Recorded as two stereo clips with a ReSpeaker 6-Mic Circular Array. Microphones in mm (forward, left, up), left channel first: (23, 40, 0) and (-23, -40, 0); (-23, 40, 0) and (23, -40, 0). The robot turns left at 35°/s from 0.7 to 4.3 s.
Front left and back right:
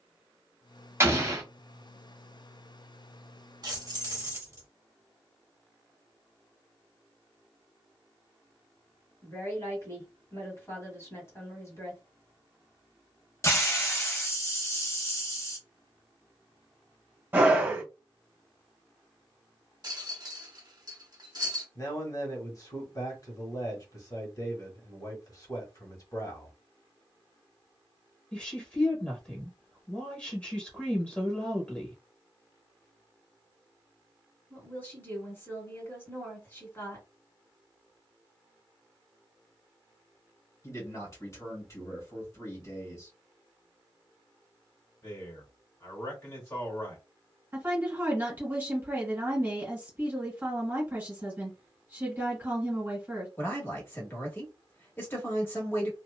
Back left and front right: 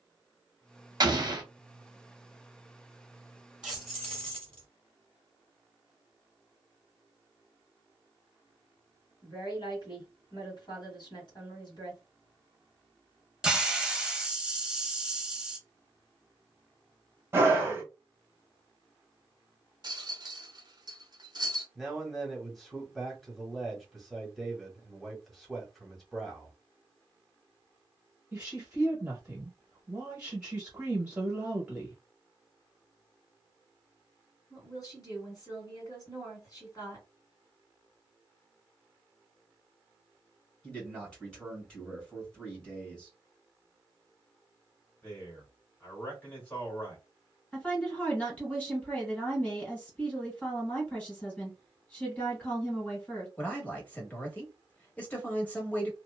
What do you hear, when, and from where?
1.0 s an explosion: 70° right, 0.8 m; by 1.4 s 85° right, 0.8 m
3.6 s keys jangling: 145° right, 1.4 m; by 4.7 s 170° right, 1.4 m
9.2 s a woman speaking: 110° left, 1.5 m
13.4 s a hiss: 20° left, 0.6 m
17.3 s a scream: 80° right, 1.3 m
19.8 s a rattle: 85° right, 0.8 m
21.8 s a man speaking: 30° left, 1.2 m
28.3 s a woman speaking: straight ahead, 1.0 m
34.5 s a woman speaking: 115° left, 1.8 m
40.6 s a man speaking: 50° left, 1.9 m
45.0 s a man speaking: 65° left, 1.7 m
47.5 s a woman speaking: straight behind, 1.8 m
53.4 s a man speaking: 75° left, 1.0 m